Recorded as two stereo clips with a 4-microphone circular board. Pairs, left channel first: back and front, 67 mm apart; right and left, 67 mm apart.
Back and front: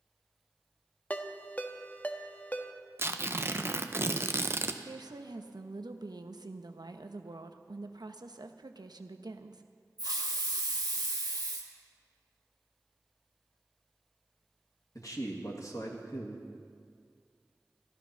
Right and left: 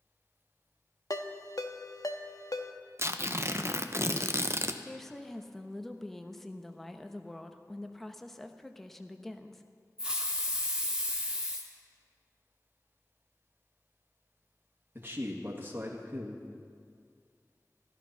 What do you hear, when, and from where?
1.1 s a ringtone: 115° right, 0.8 m
3.0 s tearing paper: 50° left, 0.7 m
4.8 s a woman speaking: 5° right, 0.9 m
10.0 s a hiss: 15° left, 1.7 m
14.9 s a man speaking: 150° left, 1.8 m